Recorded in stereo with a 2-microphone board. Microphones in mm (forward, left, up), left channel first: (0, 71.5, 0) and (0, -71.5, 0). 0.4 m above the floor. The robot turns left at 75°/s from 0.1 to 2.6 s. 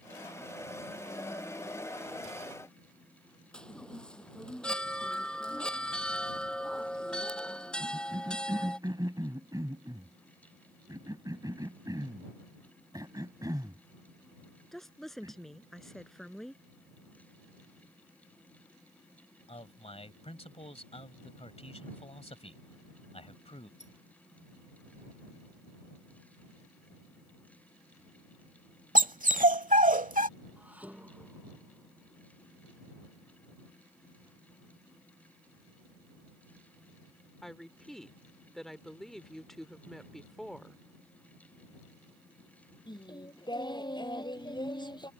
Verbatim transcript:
Just listen to me, I said firmly. Of my principles of the Cartesian philosophy, I have proved. I repeat that I believe you two have met before.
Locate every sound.
3.5 s a chime: 5° left (ahead or behind)
7.8 s a cough: 25° right (ahead or behind)
14.7 s a woman speaking: centre (ahead or behind)
19.5 s a man speaking: 45° left (ahead or behind)
23.8 s a squeak: 55° left (ahead or behind)
28.9 s a dog barking: 70° right (ahead or behind)
30.6 s dishes clattering: 10° right (ahead or behind)
37.4 s a woman speaking: centre (ahead or behind)
42.9 s singing: 30° left (ahead or behind)